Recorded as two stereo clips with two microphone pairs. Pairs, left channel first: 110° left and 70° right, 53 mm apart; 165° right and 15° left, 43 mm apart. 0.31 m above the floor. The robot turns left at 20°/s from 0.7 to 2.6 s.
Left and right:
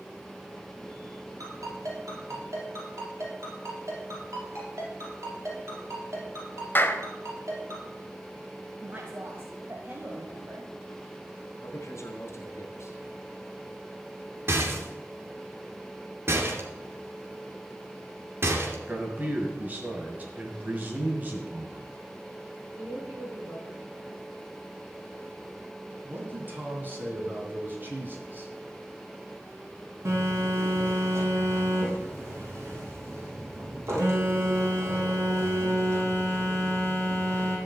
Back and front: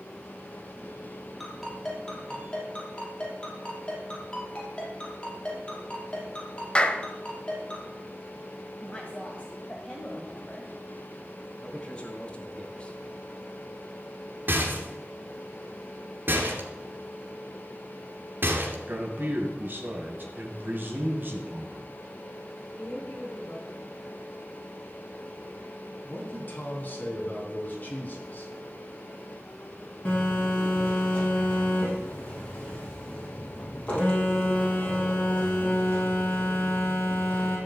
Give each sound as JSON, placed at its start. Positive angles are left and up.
{"t": 1.4, "sound": "a ringtone", "azimuth_deg": -75, "distance_m": 4.5}
{"t": 6.8, "sound": "a clap", "azimuth_deg": 135, "distance_m": 0.9}
{"t": 8.8, "sound": "a woman speaking", "azimuth_deg": -110, "distance_m": 1.7}
{"t": 11.6, "sound": "a man speaking", "azimuth_deg": 125, "distance_m": 1.8}
{"t": 14.5, "sound": "a rattle", "azimuth_deg": -25, "distance_m": 2.5}
{"t": 18.9, "sound": "a man speaking", "azimuth_deg": -10, "distance_m": 2.0}
{"t": 22.7, "sound": "a woman speaking", "azimuth_deg": -105, "distance_m": 6.0}
{"t": 26.0, "sound": "a man speaking", "azimuth_deg": -120, "distance_m": 3.0}
{"t": 30.1, "sound": "a phone buzzing", "azimuth_deg": -105, "distance_m": 4.0}